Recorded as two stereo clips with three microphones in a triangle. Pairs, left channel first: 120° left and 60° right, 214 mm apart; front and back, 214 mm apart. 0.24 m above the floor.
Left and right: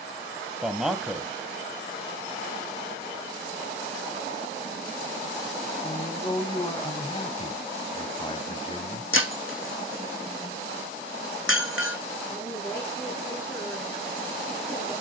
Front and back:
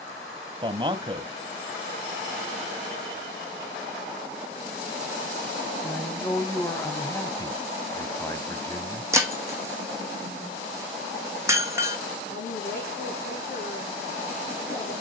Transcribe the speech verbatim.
Bamako. Though you are unhappy, replied the German.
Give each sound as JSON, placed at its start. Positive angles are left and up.
{"t": 0.6, "sound": "a man speaking", "azimuth_deg": -145, "distance_m": 1.0}
{"t": 5.8, "sound": "a man speaking", "azimuth_deg": 70, "distance_m": 1.2}
{"t": 9.1, "sound": "breaking glass", "azimuth_deg": 105, "distance_m": 1.7}
{"t": 12.3, "sound": "a woman speaking", "azimuth_deg": 35, "distance_m": 3.5}